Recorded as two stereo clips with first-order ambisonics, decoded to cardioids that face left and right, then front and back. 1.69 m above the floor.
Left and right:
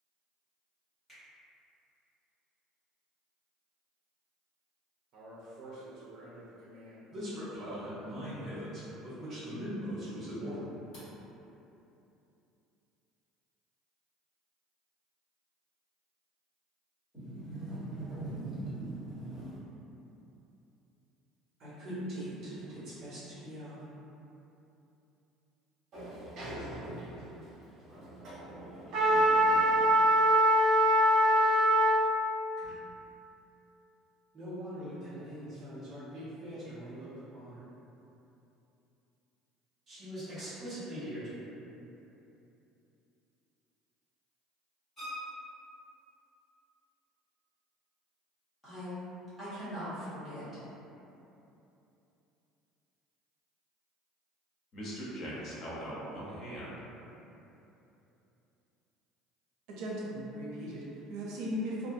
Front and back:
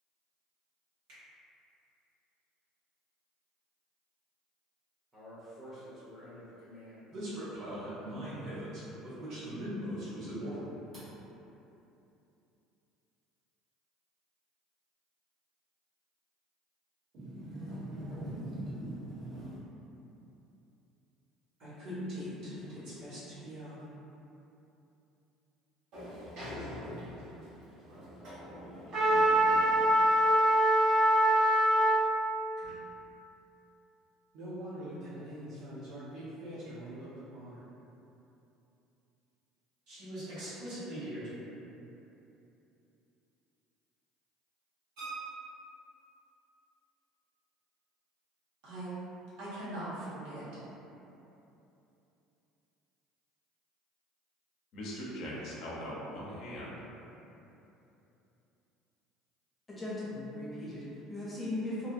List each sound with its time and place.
1.1 s a finger snap: 170° left, 1.2 m
5.1 s a man speaking: 105° right, 0.6 m
7.1 s a man speaking: 140° right, 0.9 m
10.9 s a camera shutter: 120° left, 1.5 m
17.1 s a sliding door: straight behind, 1.7 m
21.6 s a woman speaking: 145° right, 1.5 m
25.9 s a sliding door: 145° right, 1.2 m
28.9 s a trumpet: 130° right, 1.0 m
32.6 s a squeak: 175° right, 1.1 m
34.3 s a man speaking: 165° right, 0.6 m
39.9 s a man speaking: 155° right, 1.3 m
45.0 s a violin: 170° left, 1.5 m
48.6 s a woman speaking: 170° left, 1.3 m
54.7 s a man speaking: 40° left, 0.6 m
59.7 s a woman speaking: 75° right, 0.5 m